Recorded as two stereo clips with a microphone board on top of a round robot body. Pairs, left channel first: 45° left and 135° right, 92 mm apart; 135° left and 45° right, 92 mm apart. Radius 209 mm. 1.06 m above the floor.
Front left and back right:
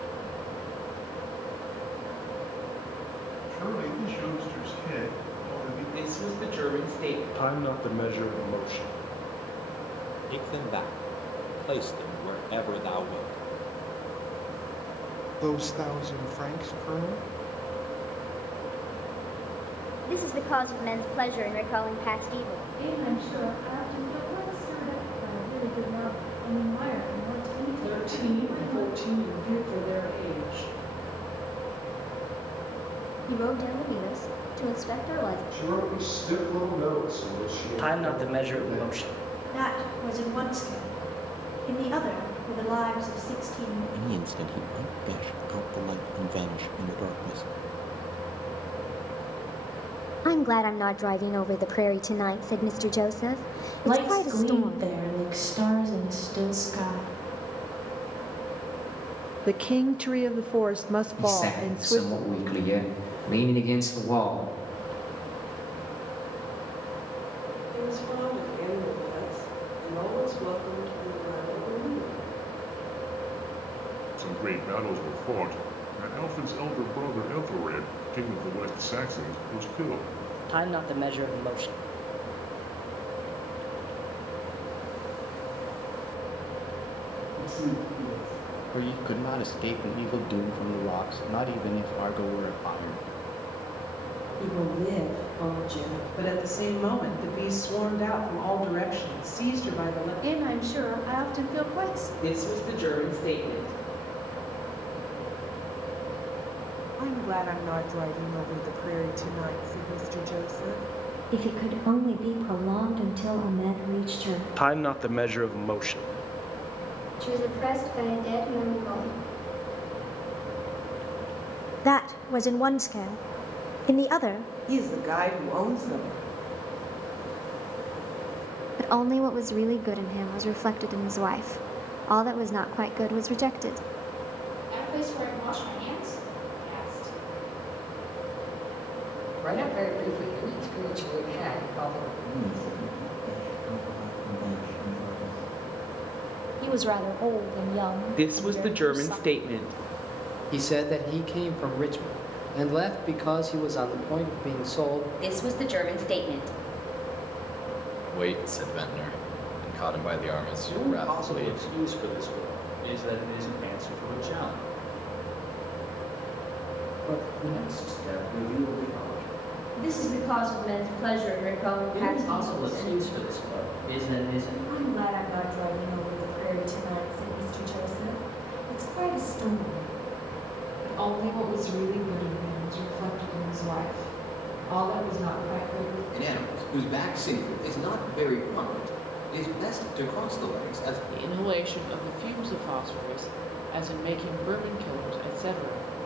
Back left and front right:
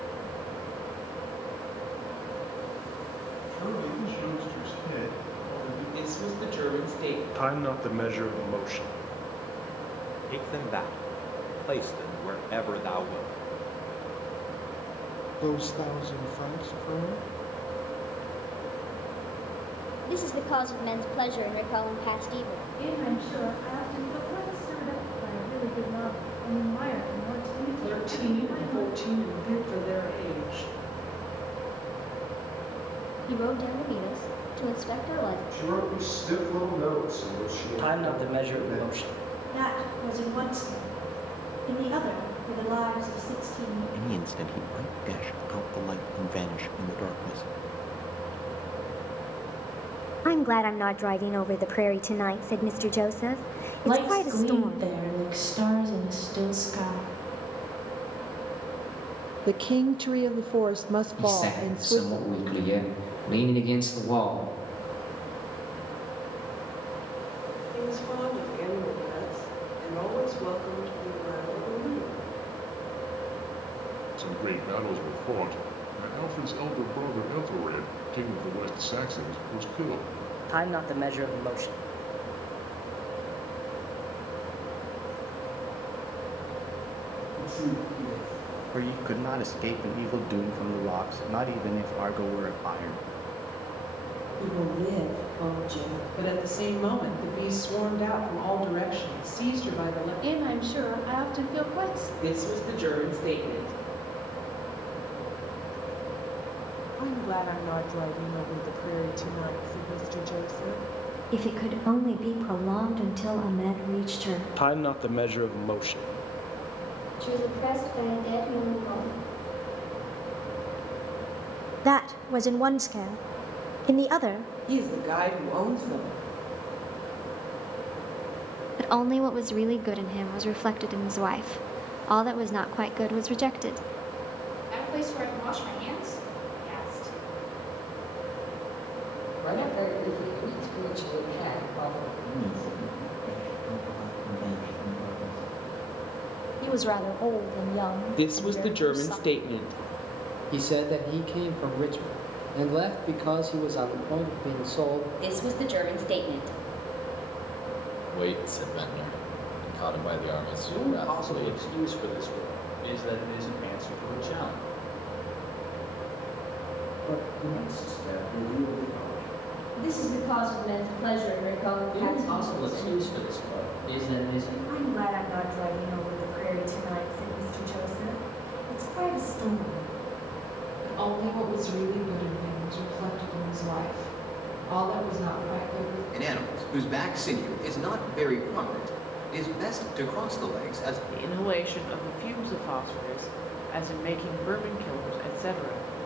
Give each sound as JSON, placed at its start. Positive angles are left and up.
{"t": 3.5, "sound": "a man speaking", "azimuth_deg": 145, "distance_m": 8.5}
{"t": 5.9, "sound": "a woman speaking", "azimuth_deg": -65, "distance_m": 3.5}
{"t": 7.3, "sound": "a man speaking", "azimuth_deg": 40, "distance_m": 1.2}
{"t": 10.3, "sound": "a man speaking", "azimuth_deg": 65, "distance_m": 0.9}
{"t": 15.4, "sound": "a man speaking", "azimuth_deg": 135, "distance_m": 1.0}
{"t": 20.0, "sound": "a woman speaking", "azimuth_deg": 115, "distance_m": 0.9}
{"t": 22.8, "sound": "a woman speaking", "azimuth_deg": -160, "distance_m": 2.0}
{"t": 27.8, "sound": "a woman speaking", "azimuth_deg": -140, "distance_m": 5.0}
{"t": 33.3, "sound": "a woman speaking", "azimuth_deg": 95, "distance_m": 1.1}
{"t": 35.5, "sound": "a man speaking", "azimuth_deg": -105, "distance_m": 9.5}
{"t": 37.8, "sound": "a man speaking", "azimuth_deg": -50, "distance_m": 2.0}
{"t": 39.5, "sound": "a woman speaking", "azimuth_deg": -45, "distance_m": 2.0}
{"t": 43.9, "sound": "a man speaking", "azimuth_deg": -150, "distance_m": 0.6}
{"t": 50.2, "sound": "a woman speaking", "azimuth_deg": 80, "distance_m": 0.6}
{"t": 53.9, "sound": "a woman speaking", "azimuth_deg": -85, "distance_m": 3.0}
{"t": 59.5, "sound": "a woman speaking", "azimuth_deg": -60, "distance_m": 0.6}
{"t": 61.2, "sound": "a man speaking", "azimuth_deg": 100, "distance_m": 2.5}
{"t": 67.7, "sound": "a woman speaking", "azimuth_deg": -145, "distance_m": 4.0}
{"t": 74.2, "sound": "a man speaking", "azimuth_deg": -70, "distance_m": 1.2}
{"t": 80.5, "sound": "a man speaking", "azimuth_deg": -105, "distance_m": 0.6}
{"t": 87.4, "sound": "a man speaking", "azimuth_deg": -105, "distance_m": 3.0}
{"t": 88.7, "sound": "a man speaking", "azimuth_deg": 15, "distance_m": 0.8}
{"t": 94.4, "sound": "a woman speaking", "azimuth_deg": -50, "distance_m": 3.0}
{"t": 96.2, "sound": "a woman speaking", "azimuth_deg": 105, "distance_m": 3.5}
{"t": 100.2, "sound": "a woman speaking", "azimuth_deg": -80, "distance_m": 1.8}
{"t": 102.2, "sound": "a woman speaking", "azimuth_deg": 0, "distance_m": 3.0}
{"t": 107.0, "sound": "a woman speaking", "azimuth_deg": 170, "distance_m": 1.1}
{"t": 111.3, "sound": "a woman speaking", "azimuth_deg": -135, "distance_m": 1.2}
{"t": 114.6, "sound": "a man speaking", "azimuth_deg": 130, "distance_m": 0.5}
{"t": 117.2, "sound": "a woman speaking", "azimuth_deg": 140, "distance_m": 7.0}
{"t": 121.8, "sound": "a woman speaking", "azimuth_deg": -5, "distance_m": 0.5}
{"t": 124.7, "sound": "a woman speaking", "azimuth_deg": -75, "distance_m": 1.8}
{"t": 128.8, "sound": "a woman speaking", "azimuth_deg": -115, "distance_m": 0.7}
{"t": 134.7, "sound": "a woman speaking", "azimuth_deg": -130, "distance_m": 6.0}
{"t": 139.4, "sound": "a man speaking", "azimuth_deg": 140, "distance_m": 5.0}
{"t": 142.2, "sound": "a man speaking", "azimuth_deg": -155, "distance_m": 3.0}
{"t": 146.6, "sound": "a woman speaking", "azimuth_deg": -175, "distance_m": 0.8}
{"t": 148.2, "sound": "a woman speaking", "azimuth_deg": 150, "distance_m": 0.8}
{"t": 150.5, "sound": "a man speaking", "azimuth_deg": -45, "distance_m": 1.6}
{"t": 155.2, "sound": "a woman speaking", "azimuth_deg": -40, "distance_m": 2.0}
{"t": 158.1, "sound": "a man speaking", "azimuth_deg": 125, "distance_m": 1.4}
{"t": 160.7, "sound": "a man speaking", "azimuth_deg": 175, "distance_m": 2.0}
{"t": 167.1, "sound": "a man speaking", "azimuth_deg": 145, "distance_m": 2.0}
{"t": 169.8, "sound": "a woman speaking", "azimuth_deg": 130, "distance_m": 3.0}
{"t": 171.9, "sound": "a man speaking", "azimuth_deg": 165, "distance_m": 5.0}
{"t": 174.7, "sound": "a woman speaking", "azimuth_deg": -110, "distance_m": 4.0}
{"t": 180.8, "sound": "a woman speaking", "azimuth_deg": -80, "distance_m": 7.5}
{"t": 186.1, "sound": "a man speaking", "azimuth_deg": 45, "distance_m": 3.5}
{"t": 191.1, "sound": "a woman speaking", "azimuth_deg": -155, "distance_m": 1.4}